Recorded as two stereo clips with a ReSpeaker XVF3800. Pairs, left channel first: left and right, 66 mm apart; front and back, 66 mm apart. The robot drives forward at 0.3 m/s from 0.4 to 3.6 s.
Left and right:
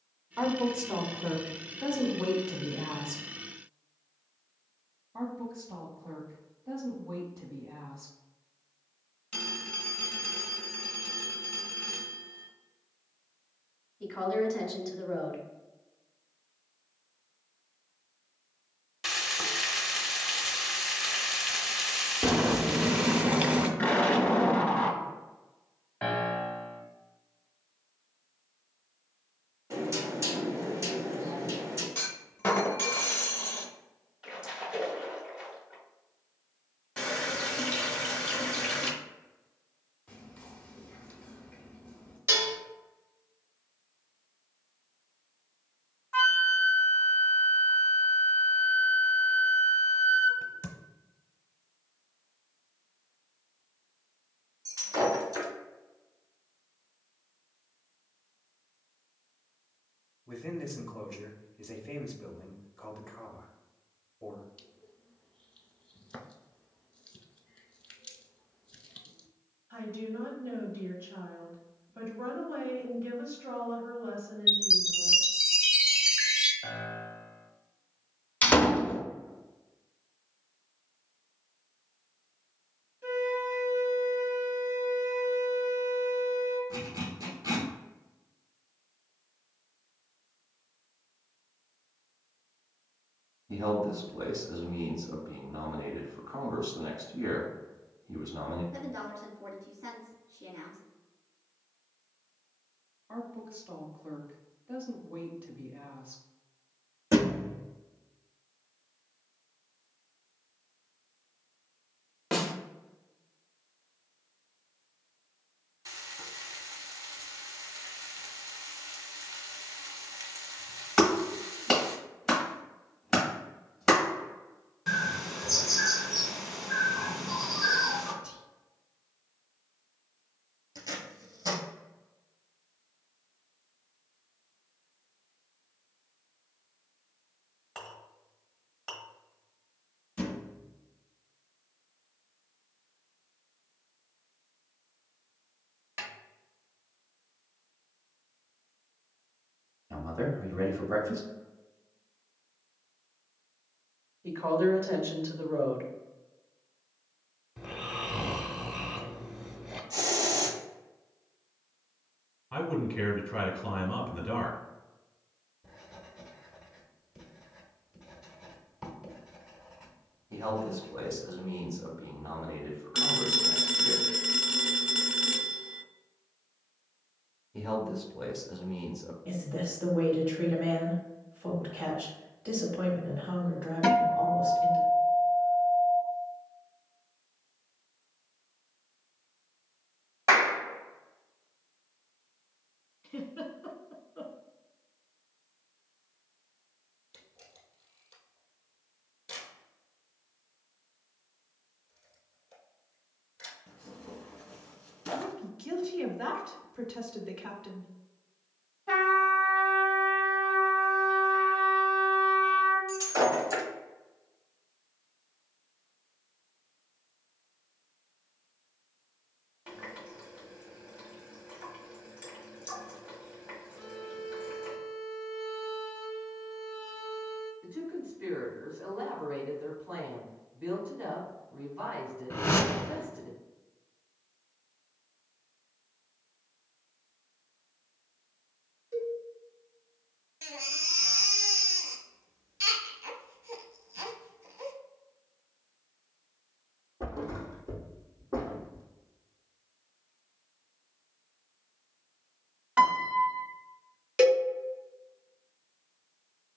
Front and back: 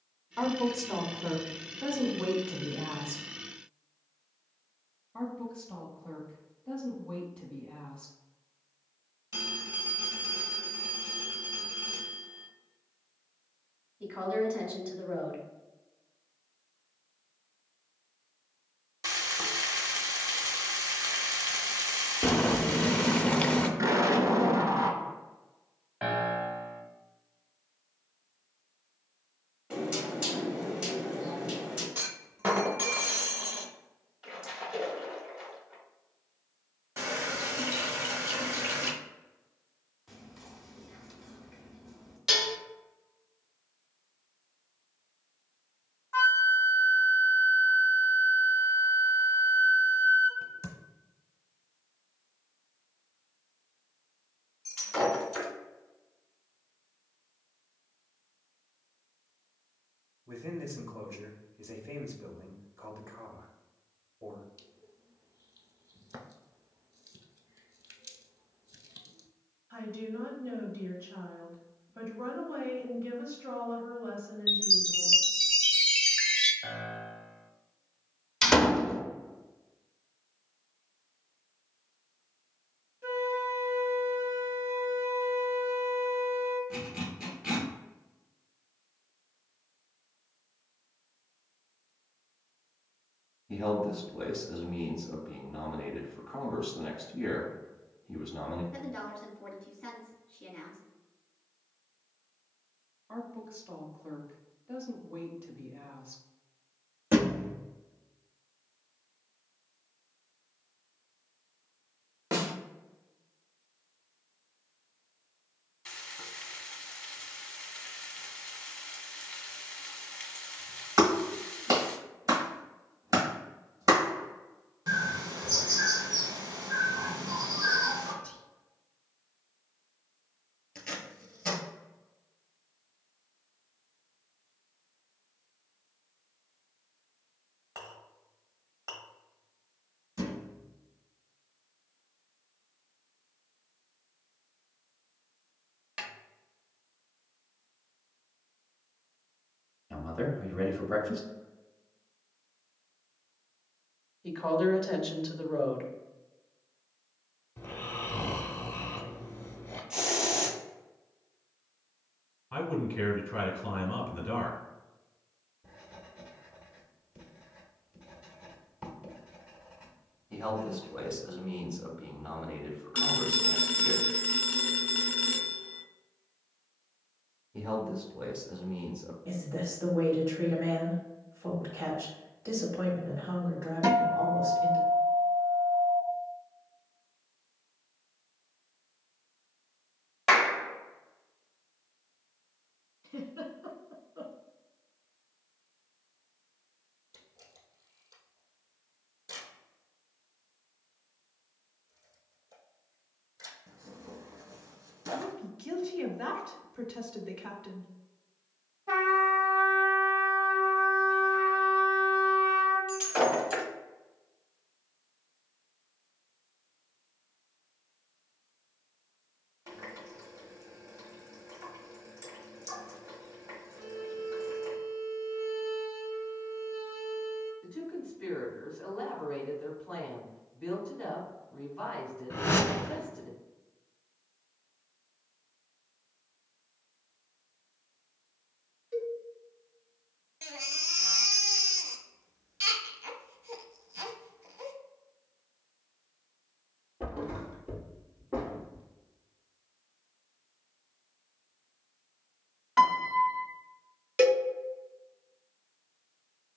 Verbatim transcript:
Our bookstall clerk doesn't wait to be asked. Our bookstall clerk doesn't wait to be asked. He called her attention to the road. Within this enclosure is a famous building called the Kaaba, or I do not know, dear child, but run away and give Estralla her lesson as usual. He held this place as a means of being nominated for Congress the next year. He was nominated. seven dollars and forty-two cents, she announced. Our bookstall clerk doesn't wait to be asked. Now, Mother, are you ready for breakfast? He called her attention to the road. I wouldn't care to try to climb up in the dark. He held this place as a means of being nominated for Congress the next year. He held this place as a means of... Is this the way to treat a man? Foamed Ketch, disappointment and hunger driving him almost into... Don't be guilty of that, protested the captain. The two conspirators elaborated their plan, built it up, revised it, and tested it.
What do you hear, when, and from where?
0.4 s a woman speaking: 65° right, 1.0 m; by 3.2 s 160° right, 1.2 m
5.1 s a woman speaking: 70° right, 2.0 m
9.3 s a phone ringing: 165° left, 1.3 m
14.0 s a woman speaking: 160° left, 1.4 m
19.0 s frying: 175° right, 0.7 m
22.2 s boiling: 50° right, 0.5 m
23.8 s an explosion: 155° left, 1.3 m
26.0 s a piano: 130° left, 0.9 m
29.7 s knocking: 110° right, 1.5 m
31.9 s a clunk: 135° left, 0.6 m
34.2 s a splash: 130° right, 1.2 m
37.0 s a running tap: 165° left, 1.1 m
40.1 s whispering: 90° left, 1.0 m
42.3 s dishes clattering: 100° right, 0.8 m
46.1 s a flute: 30° left, 0.7 m
50.4 s a crack: 30° left, 0.7 m
54.6 s breaking glass: 85° right, 2.0 m
60.3 s a man speaking: 175° left, 1.1 m
64.6 s crushing: 160° left, 0.6 m
69.7 s a woman speaking: 140° right, 1.9 m
74.5 s a chime: 40° right, 0.8 m
76.6 s a piano: 100° left, 0.6 m
78.4 s a door slam: 60° left, 0.5 m
83.0 s a flute: 135° right, 0.9 m
86.7 s a zipper: 105° right, 1.4 m
93.5 s a man speaking: 90° right, 1.7 m
98.7 s a woman speaking: 80° right, 2.0 m
103.1 s a woman speaking: 135° right, 1.2 m
107.1 s a thud: 130° right, 0.9 m
112.3 s a snare drum: straight behind, 0.8 m
115.8 s frying: 75° right, 1.2 m
121.0 s a clap: straight behind, 1.5 m
124.9 s a bird: 175° right, 1.0 m
128.2 s whispering: 35° right, 0.8 m
130.8 s tape being pulled: 80° right, 1.2 m
137.8 s a clink: 170° left, 1.3 m
140.2 s a thud: 160° left, 1.3 m
146.0 s a snare drum: 115° right, 0.9 m
149.9 s a man speaking: 90° right, 1.8 m
154.2 s a woman speaking: 80° right, 1.0 m
157.6 s snoring: 15° right, 0.9 m
159.9 s a hiss: 105° right, 1.3 m
162.5 s a man speaking: 35° left, 1.3 m
165.6 s writing: 160° right, 1.2 m
170.3 s a man speaking: 110° right, 1.5 m
172.9 s a phone ringing: 25° right, 0.5 m
177.5 s a man speaking: 170° right, 0.8 m
179.2 s a woman speaking: 150° right, 1.9 m
183.8 s a guitar: 165° left, 1.1 m
190.3 s a clap: 90° right, 1.6 m
193.0 s a giggle: 155° left, 1.1 m
197.1 s a camera shutter: 165° left, 1.8 m
203.7 s tearing paper: 160° left, 1.1 m
205.1 s a woman speaking: 135° right, 0.9 m
208.9 s a trumpet: 170° left, 1.0 m
212.9 s breaking glass: 110° right, 1.3 m
219.7 s a running tap: 155° right, 1.2 m
223.8 s a violin: 175° right, 1.0 m
227.6 s a woman speaking: 55° right, 1.3 m
232.3 s a whoosh: 45° left, 0.5 m
238.9 s a cowbell: 110° right, 1.4 m
240.4 s a baby crying: 130° right, 0.6 m
247.0 s a thud: 115° right, 2.0 m
252.8 s a piano: 105° right, 0.8 m
254.2 s a cowbell: 140° right, 0.7 m